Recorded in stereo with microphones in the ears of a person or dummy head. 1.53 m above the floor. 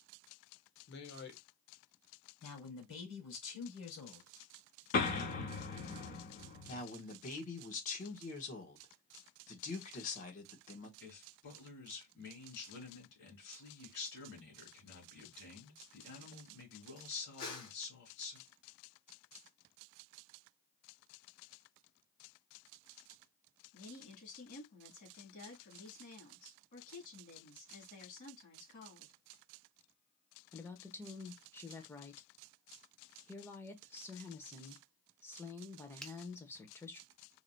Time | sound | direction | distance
0.9 | a man speaking | 55° left (ahead or behind) | 1.1 m
2.4 | a man speaking | 75° left (ahead or behind) | 2.5 m
4.9 | an explosion | 45° left (ahead or behind) | 0.8 m
6.7 | a man speaking | 40° left (ahead or behind) | 1.3 m
11.0 | a man speaking | 60° left (ahead or behind) | 3.5 m
17.4 | a whoosh | 25° left (ahead or behind) | 1.7 m
23.7 | a woman speaking | 45° left (ahead or behind) | 2.5 m
30.5 | a woman speaking | 10° left (ahead or behind) | 1.0 m
36.0 | a finger snap | centre (ahead or behind) | 0.5 m